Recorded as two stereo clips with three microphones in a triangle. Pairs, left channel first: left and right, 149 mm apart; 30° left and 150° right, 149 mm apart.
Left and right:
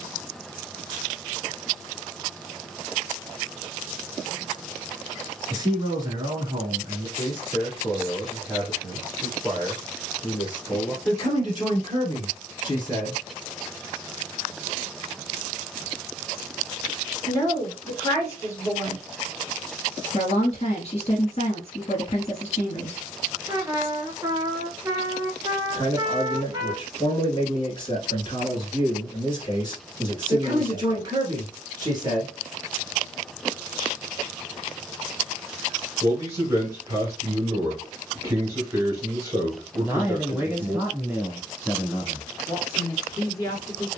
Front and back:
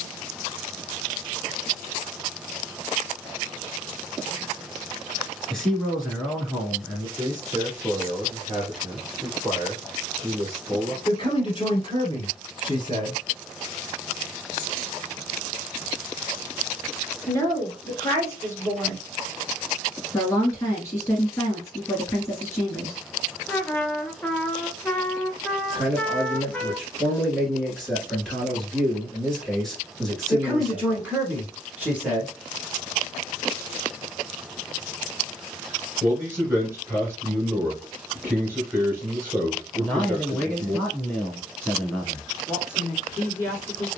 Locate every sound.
5.5 s a man speaking: 55° right, 1.4 m
7.2 s a man speaking: 150° left, 2 m
11.1 s a man speaking: 55° left, 1.5 m
17.3 s a woman speaking: 70° left, 1.5 m
20.1 s a woman speaking: 100° left, 1.8 m
23.5 s a trumpet: 45° right, 0.6 m
25.8 s a man speaking: 115° left, 1.6 m
30.3 s a man speaking: 80° right, 1.2 m
36.0 s a man speaking: 115° right, 1.8 m
39.8 s a man speaking: 40° right, 1.6 m
42.5 s a woman speaking: 80° left, 1.2 m